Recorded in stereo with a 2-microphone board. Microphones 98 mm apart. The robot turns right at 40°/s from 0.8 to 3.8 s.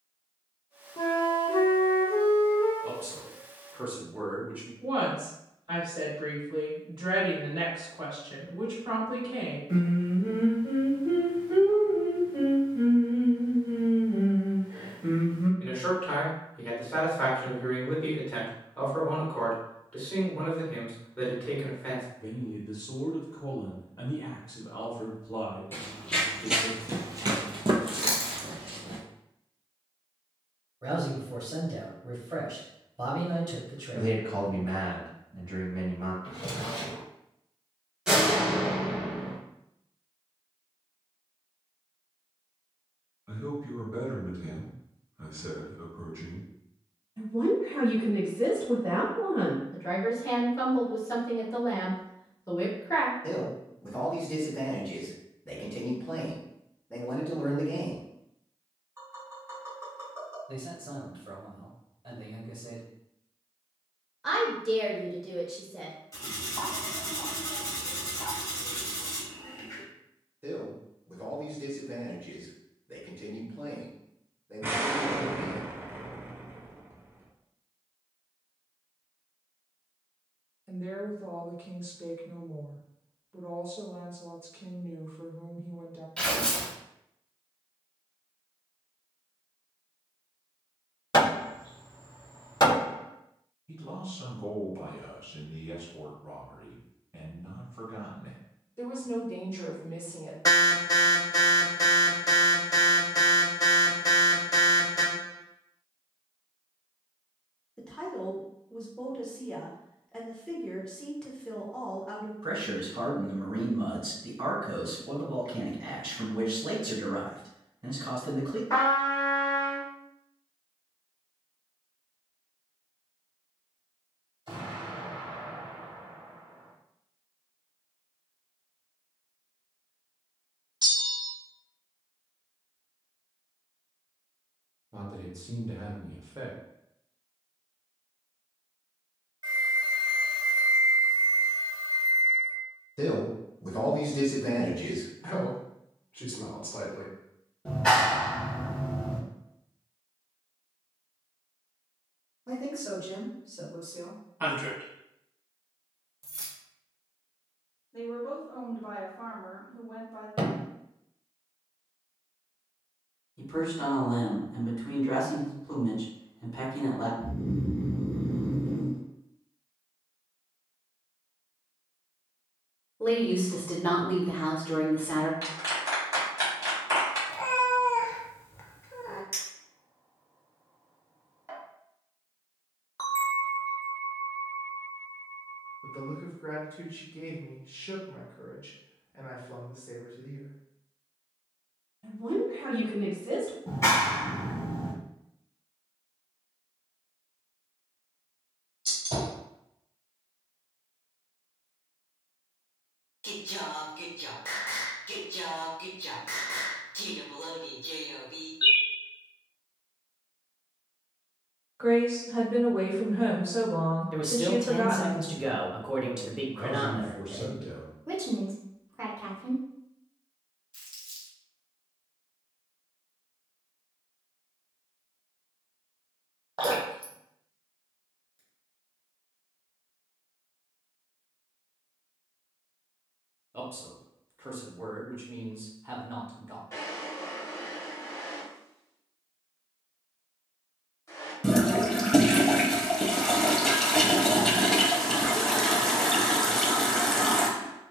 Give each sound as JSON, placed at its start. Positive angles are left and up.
{"t": 1.0, "sound": "a flute", "azimuth_deg": 95, "distance_m": 0.6}
{"t": 2.8, "sound": "a man speaking", "side_deg": -25, "distance_m": 0.9}
{"t": 4.8, "sound": "a woman speaking", "side_deg": -55, "distance_m": 1.8}
{"t": 9.7, "sound": "singing", "side_deg": -40, "distance_m": 1.8}
{"t": 15.6, "sound": "a man speaking", "side_deg": 15, "distance_m": 1.4}
{"t": 22.2, "sound": "a man speaking", "side_deg": 45, "distance_m": 1.1}
{"t": 25.7, "sound": "running footsteps", "side_deg": 25, "distance_m": 0.9}
{"t": 28.0, "sound": "chewing", "side_deg": 80, "distance_m": 0.6}
{"t": 30.8, "sound": "a man speaking", "side_deg": -45, "distance_m": 1.7}
{"t": 33.9, "sound": "a man speaking", "side_deg": -50, "distance_m": 1.7}
{"t": 36.2, "sound": "a drawer", "side_deg": 70, "distance_m": 1.1}
{"t": 38.1, "sound": "a door slam", "side_deg": -10, "distance_m": 1.2}
{"t": 43.3, "sound": "a man speaking", "side_deg": -30, "distance_m": 2.0}
{"t": 47.2, "sound": "a woman speaking", "side_deg": -50, "distance_m": 1.8}
{"t": 49.7, "sound": "a woman speaking", "side_deg": 35, "distance_m": 1.2}
{"t": 53.2, "sound": "a man speaking", "side_deg": 15, "distance_m": 1.0}
{"t": 59.0, "sound": "tapping", "side_deg": -30, "distance_m": 2.0}
{"t": 60.5, "sound": "a man speaking", "side_deg": -55, "distance_m": 1.7}
{"t": 64.2, "sound": "a woman speaking", "side_deg": -5, "distance_m": 1.2}
{"t": 66.1, "sound": "cutlery clinking", "side_deg": 35, "distance_m": 1.0}
{"t": 70.4, "sound": "a man speaking", "side_deg": -20, "distance_m": 1.3}
{"t": 74.6, "sound": "an explosion", "side_deg": -25, "distance_m": 0.5}
{"t": 80.7, "sound": "a woman speaking", "side_deg": -25, "distance_m": 0.8}
{"t": 86.2, "sound": "tearing paper", "side_deg": 10, "distance_m": 0.7}
{"t": 91.1, "sound": "hammering", "side_deg": 50, "distance_m": 1.0}
{"t": 93.7, "sound": "a man speaking", "side_deg": -30, "distance_m": 1.7}
{"t": 98.8, "sound": "a woman speaking", "side_deg": 25, "distance_m": 1.1}
{"t": 100.5, "sound": "an alarm", "side_deg": 35, "distance_m": 1.7}
{"t": 107.8, "sound": "a woman speaking", "side_deg": 10, "distance_m": 0.8}
{"t": 112.4, "sound": "a man speaking", "side_deg": -50, "distance_m": 1.9}
{"t": 118.7, "sound": "a trumpet", "side_deg": 35, "distance_m": 1.4}
{"t": 124.5, "sound": "an explosion", "side_deg": -50, "distance_m": 1.9}
{"t": 130.8, "sound": "a bell", "side_deg": -45, "distance_m": 1.9}
{"t": 134.9, "sound": "a man speaking", "side_deg": -35, "distance_m": 0.9}
{"t": 139.4, "sound": "a flute", "side_deg": -50, "distance_m": 0.9}
{"t": 143.0, "sound": "a man speaking", "side_deg": 40, "distance_m": 1.7}
{"t": 145.2, "sound": "a man speaking", "side_deg": 20, "distance_m": 1.3}
{"t": 147.7, "sound": "a clap", "side_deg": 10, "distance_m": 1.0}
{"t": 152.5, "sound": "a woman speaking", "side_deg": -35, "distance_m": 1.6}
{"t": 154.4, "sound": "a man speaking", "side_deg": -25, "distance_m": 1.4}
{"t": 156.2, "sound": "keys jangling", "side_deg": -35, "distance_m": 0.7}
{"t": 157.9, "sound": "a woman speaking", "side_deg": 40, "distance_m": 1.0}
{"t": 160.4, "sound": "a thud", "side_deg": -65, "distance_m": 0.5}
{"t": 163.4, "sound": "a man speaking", "side_deg": 40, "distance_m": 1.8}
{"t": 167.2, "sound": "snoring", "side_deg": 15, "distance_m": 1.0}
{"t": 173.0, "sound": "a woman speaking", "side_deg": 20, "distance_m": 1.1}
{"t": 175.4, "sound": "a clap", "side_deg": -35, "distance_m": 1.4}
{"t": 177.3, "sound": "a cat meowing", "side_deg": 25, "distance_m": 0.5}
{"t": 179.3, "sound": "a clink", "side_deg": -25, "distance_m": 1.5}
{"t": 183.0, "sound": "a bell", "side_deg": 40, "distance_m": 0.5}
{"t": 185.8, "sound": "a man speaking", "side_deg": 25, "distance_m": 0.8}
{"t": 192.0, "sound": "a woman speaking", "side_deg": -55, "distance_m": 1.9}
{"t": 193.7, "sound": "a clap", "side_deg": 30, "distance_m": 0.8}
{"t": 198.8, "sound": "a gunshot", "side_deg": -65, "distance_m": 1.5}
{"t": 203.2, "sound": "singing", "side_deg": 25, "distance_m": 0.7}
{"t": 208.6, "sound": "a bird", "side_deg": 50, "distance_m": 0.5}
{"t": 211.8, "sound": "a woman speaking", "side_deg": -25, "distance_m": 1.2}
{"t": 214.1, "sound": "a man speaking", "side_deg": -10, "distance_m": 0.8}
{"t": 216.5, "sound": "a man speaking", "side_deg": -5, "distance_m": 1.5}
{"t": 218.1, "sound": "a woman speaking", "side_deg": -30, "distance_m": 0.8}
{"t": 220.7, "sound": "crumpling", "side_deg": -55, "distance_m": 1.9}
{"t": 226.6, "sound": "dripping", "side_deg": -60, "distance_m": 1.2}
{"t": 233.5, "sound": "a man speaking", "side_deg": -25, "distance_m": 0.9}
{"t": 236.7, "sound": "a drawer", "side_deg": 35, "distance_m": 0.8}
{"t": 241.4, "sound": "a toilet flushing", "side_deg": 5, "distance_m": 0.5}